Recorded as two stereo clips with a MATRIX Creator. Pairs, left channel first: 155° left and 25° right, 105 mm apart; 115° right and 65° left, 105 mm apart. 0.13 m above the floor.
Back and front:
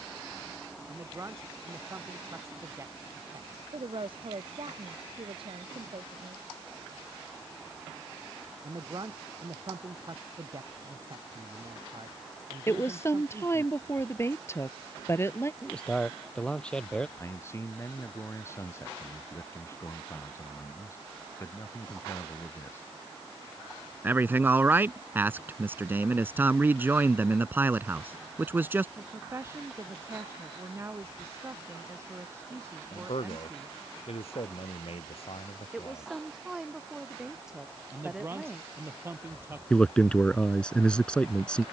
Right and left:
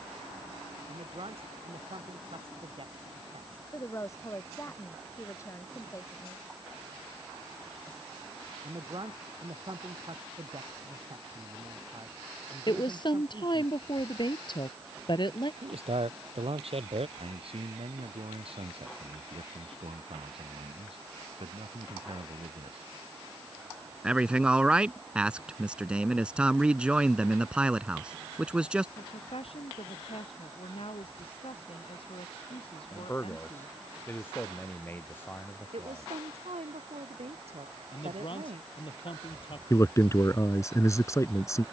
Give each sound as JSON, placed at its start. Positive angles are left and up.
{"t": 0.9, "sound": "a man speaking", "azimuth_deg": 40}
{"t": 3.7, "sound": "a woman speaking", "azimuth_deg": -50}
{"t": 8.6, "sound": "a man speaking", "azimuth_deg": 25}
{"t": 12.7, "sound": "a woman speaking", "azimuth_deg": -145}
{"t": 15.6, "sound": "a man speaking", "azimuth_deg": 75}
{"t": 17.2, "sound": "a man speaking", "azimuth_deg": 95}
{"t": 24.0, "sound": "a man speaking", "azimuth_deg": 5}
{"t": 29.0, "sound": "a woman speaking", "azimuth_deg": -85}
{"t": 32.9, "sound": "a man speaking", "azimuth_deg": 175}
{"t": 35.7, "sound": "a woman speaking", "azimuth_deg": 60}
{"t": 37.9, "sound": "a man speaking", "azimuth_deg": -90}
{"t": 39.7, "sound": "a man speaking", "azimuth_deg": -130}